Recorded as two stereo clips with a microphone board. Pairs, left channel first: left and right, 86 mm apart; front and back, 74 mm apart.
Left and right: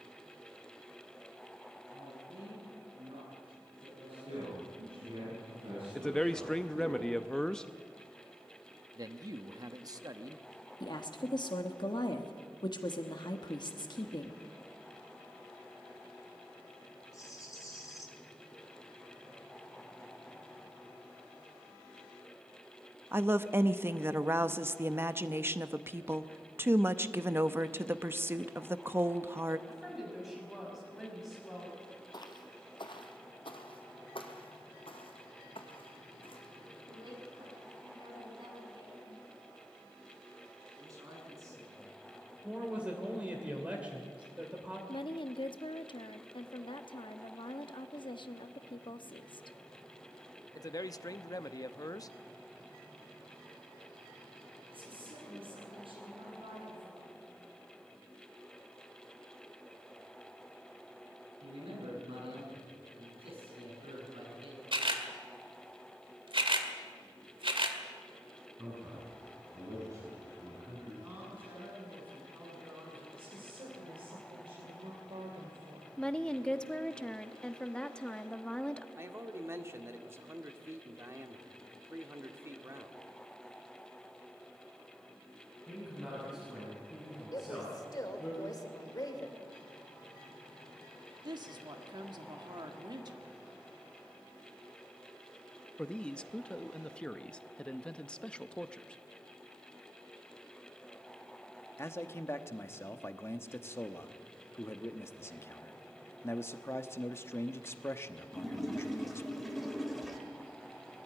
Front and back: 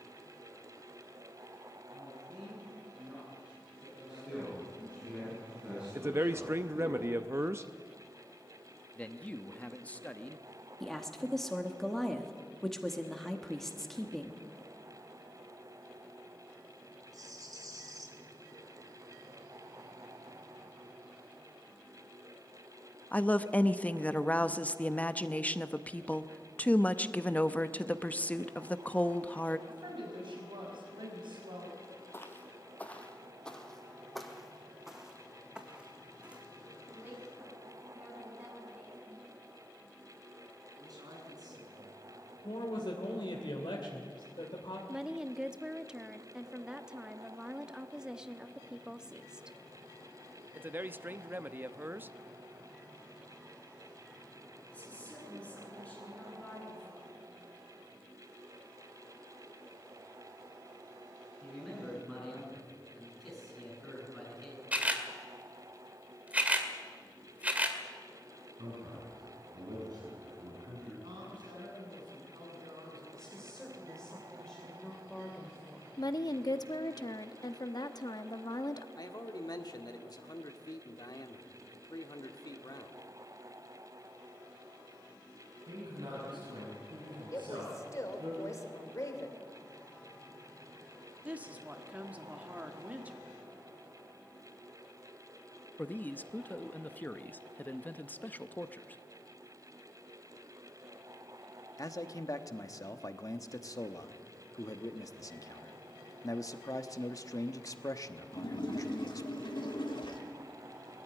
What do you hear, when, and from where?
1.9 s a woman speaking: 110° right, 8.5 m
4.1 s a man speaking: 100° right, 6.5 m
6.0 s a man speaking: 165° left, 0.5 m
8.9 s a man speaking: 65° right, 1.0 m
10.8 s a woman speaking: 85° left, 1.2 m
17.1 s a rattle: 140° left, 2.5 m
23.1 s a woman speaking: 55° right, 0.7 m
29.7 s a woman speaking: 175° right, 6 m
32.1 s footsteps: 55° left, 1.8 m; by 36.4 s 105° left, 3.5 m
36.9 s a woman speaking: 115° right, 8 m
40.8 s a woman speaking: 145° right, 7 m
42.4 s a man speaking: 15° right, 2.5 m
44.9 s a woman speaking: 100° left, 0.9 m
50.5 s a man speaking: 125° left, 0.6 m
54.7 s a woman speaking: 75° right, 10 m
61.4 s a man speaking: 90° right, 9 m
64.7 s a camera shutter: 110° right, 1.9 m
68.6 s a man speaking: 145° right, 6 m
71.0 s a man speaking: 160° right, 7 m
73.2 s a woman speaking: 85° right, 2.5 m
76.0 s a woman speaking: 10° left, 1.0 m
79.0 s a man speaking: 30° right, 1.6 m
85.7 s a man speaking: 175° right, 8 m
87.3 s a woman speaking: 45° left, 2.5 m
91.2 s a woman speaking: 110° right, 1.6 m
95.8 s a man speaking: 25° left, 0.6 m
101.8 s a man speaking: 30° left, 0.9 m
108.3 s a splash: straight ahead, 2 m